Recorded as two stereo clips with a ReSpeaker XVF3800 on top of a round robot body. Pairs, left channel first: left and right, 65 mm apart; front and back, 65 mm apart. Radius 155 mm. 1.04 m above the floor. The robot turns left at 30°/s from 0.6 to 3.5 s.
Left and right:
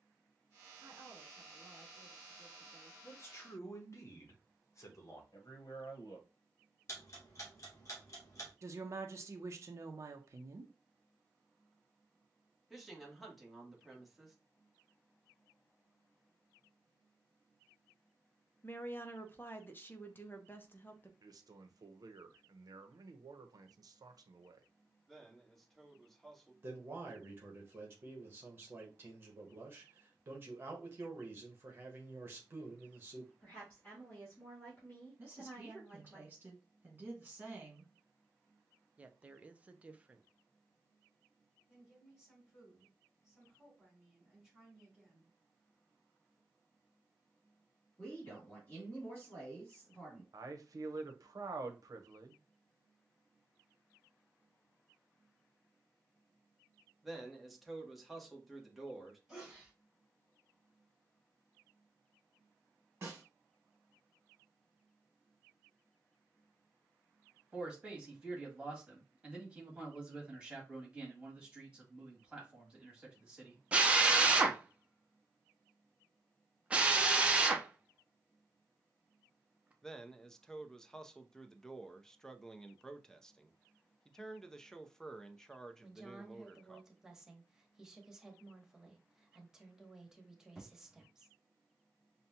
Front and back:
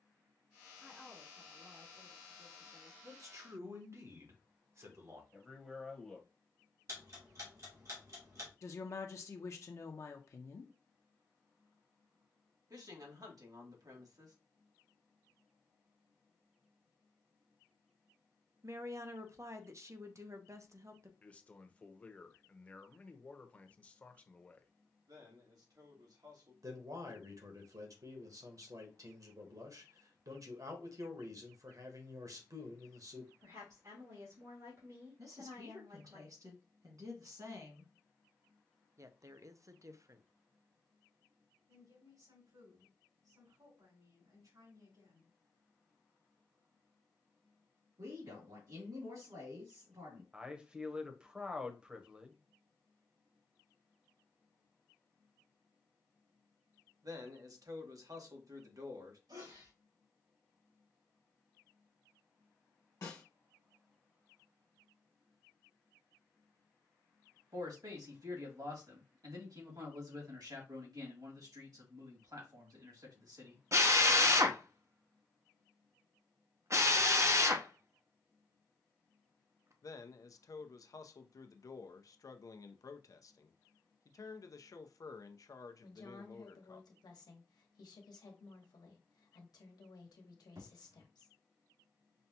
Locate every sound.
0.8 s a woman speaking: 120° right, 2.5 m; by 2.9 s 175° left, 2.5 m
3.0 s a man speaking: 145° left, 1.0 m; by 5.2 s 135° left, 1.0 m
5.3 s a man speaking: 85° left, 1.1 m
6.9 s ticking: 135° left, 0.9 m
8.6 s a woman speaking: 45° right, 0.7 m
12.7 s a woman speaking: straight behind, 1.5 m
18.6 s a woman speaking: 145° left, 0.7 m
21.2 s a man speaking: 70° right, 0.8 m
25.1 s a man speaking: 175° left, 2 m
26.6 s a man speaking: 150° right, 1.2 m
33.4 s a woman speaking: 160° left, 2.5 m
35.2 s a woman speaking: 150° right, 1.7 m
39.0 s a woman speaking: 155° right, 0.6 m
41.7 s a woman speaking: 175° right, 3 m
48.0 s a man speaking: 160° left, 2.5 m
50.3 s a man speaking: 105° right, 1.0 m
57.0 s a man speaking: straight behind, 1.2 m
59.3 s a sneeze: 175° right, 3 m
63.0 s a snare drum: 40° right, 1.5 m
67.5 s a man speaking: 165° right, 2 m
73.7 s a drill: 155° right, 0.8 m
79.8 s a man speaking: 10° left, 0.7 m
85.8 s a woman speaking: 10° right, 1.2 m
90.5 s an explosion: 175° left, 2 m